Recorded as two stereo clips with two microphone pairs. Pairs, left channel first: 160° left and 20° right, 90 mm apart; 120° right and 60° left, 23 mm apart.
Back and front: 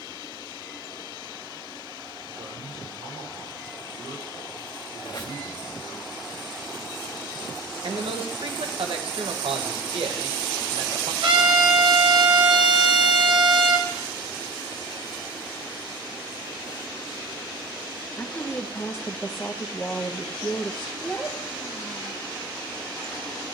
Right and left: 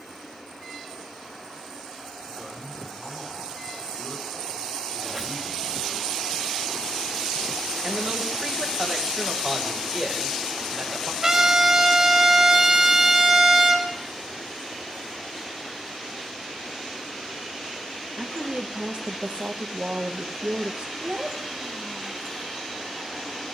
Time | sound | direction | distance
2.3 | a man speaking | 35° right | 6 m
5.0 | a squeak | 155° left | 1.9 m
7.8 | a man speaking | 25° right | 1.3 m
11.2 | a trumpet | 5° right | 1.0 m
18.2 | a woman speaking | 95° left | 0.5 m
21.0 | a child speaking | 95° left | 0.7 m